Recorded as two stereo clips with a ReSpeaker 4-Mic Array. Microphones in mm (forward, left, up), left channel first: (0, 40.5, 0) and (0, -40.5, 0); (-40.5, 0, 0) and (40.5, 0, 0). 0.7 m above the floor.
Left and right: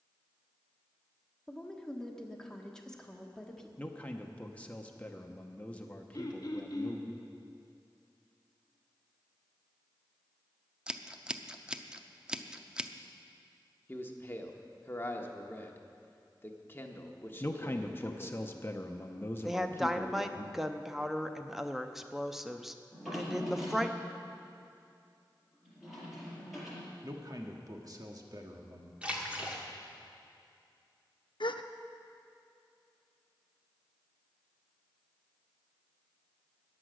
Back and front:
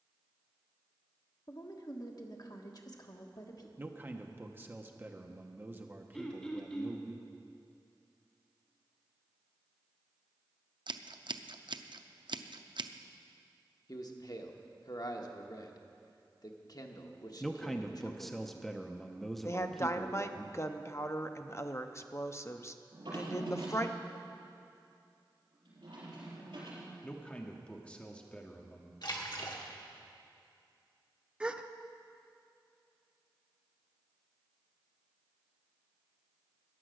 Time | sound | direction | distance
1.5 | a woman speaking | 170° left | 1.4 m
3.8 | a man speaking | 35° left | 0.9 m
6.1 | throat clearing | 105° left | 1.7 m
10.9 | scissors | 10° right | 0.5 m
13.9 | a man speaking | 150° left | 1.1 m
17.4 | a man speaking | 95° left | 0.7 m
19.4 | a woman speaking | 175° right | 0.6 m
22.9 | a drawer | 5° right | 4.5 m
27.0 | a man speaking | 110° right | 1.4 m
29.0 | a splash | 165° right | 1.6 m
31.4 | a gasp | 80° left | 0.6 m